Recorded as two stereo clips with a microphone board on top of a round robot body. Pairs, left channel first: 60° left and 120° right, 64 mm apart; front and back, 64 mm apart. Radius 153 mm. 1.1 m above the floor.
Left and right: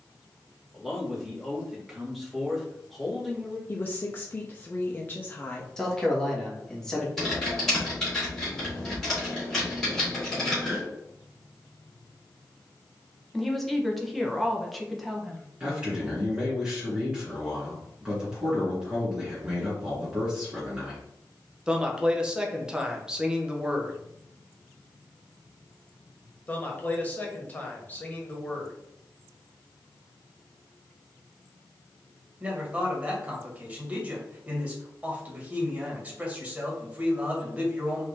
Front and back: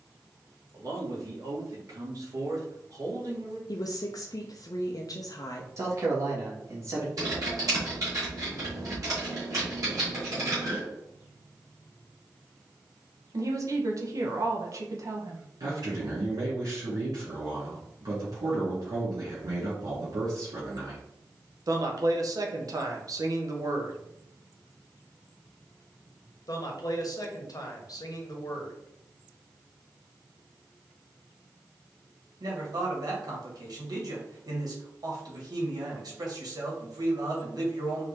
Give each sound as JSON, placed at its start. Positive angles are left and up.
{"t": 0.7, "sound": "a man speaking", "azimuth_deg": 150, "distance_m": 1.9}
{"t": 3.7, "sound": "a woman speaking", "azimuth_deg": 5, "distance_m": 0.6}
{"t": 5.8, "sound": "a man speaking", "azimuth_deg": 140, "distance_m": 1.8}
{"t": 7.2, "sound": "typing on a keyboard", "azimuth_deg": 145, "distance_m": 2.5}
{"t": 13.3, "sound": "a woman speaking", "azimuth_deg": 150, "distance_m": 1.0}
{"t": 15.6, "sound": "a man speaking", "azimuth_deg": 165, "distance_m": 2.5}
{"t": 21.7, "sound": "a man speaking", "azimuth_deg": 160, "distance_m": 1.0}
{"t": 26.5, "sound": "a man speaking", "azimuth_deg": 0, "distance_m": 1.4}
{"t": 32.4, "sound": "a man speaking", "azimuth_deg": 170, "distance_m": 1.9}